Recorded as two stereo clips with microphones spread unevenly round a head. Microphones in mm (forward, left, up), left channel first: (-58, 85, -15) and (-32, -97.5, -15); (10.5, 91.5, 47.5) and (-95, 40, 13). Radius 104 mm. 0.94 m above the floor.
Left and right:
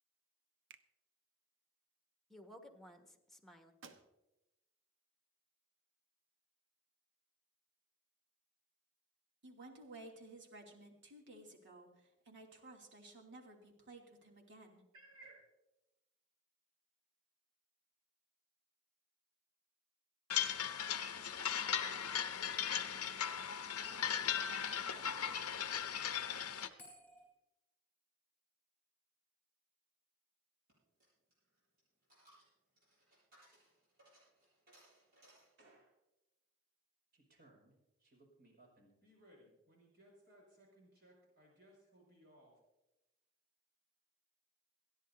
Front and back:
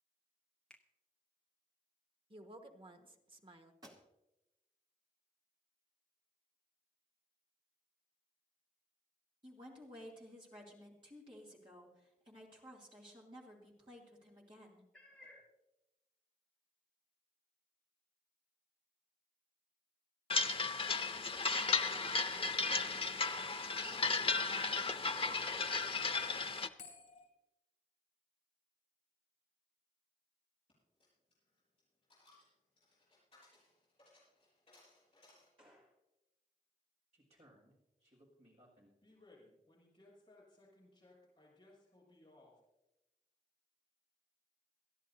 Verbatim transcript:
He awoke at once, smiling. He went away to his regiment two days ago, and I trust I shall never be plagued with him again. She turned, she looked me up and... Be ready. When he gets that second check, I guess he'll be off.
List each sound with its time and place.
0.7 s a finger snap: 70° right, 0.5 m
2.3 s a woman speaking: 175° right, 1.5 m
3.8 s a pop: 95° right, 1.1 m
9.4 s a woman speaking: 105° right, 2.5 m
14.9 s a cat meowing: 65° right, 2 m
20.3 s a chime: 75° left, 0.7 m
26.8 s a bell: 15° left, 4 m
30.7 s a dropped coin: 35° right, 8.5 m
35.6 s a gunshot: 105° right, 3 m
37.1 s a man speaking: 115° right, 5.5 m
39.0 s a man speaking: 35° right, 5.5 m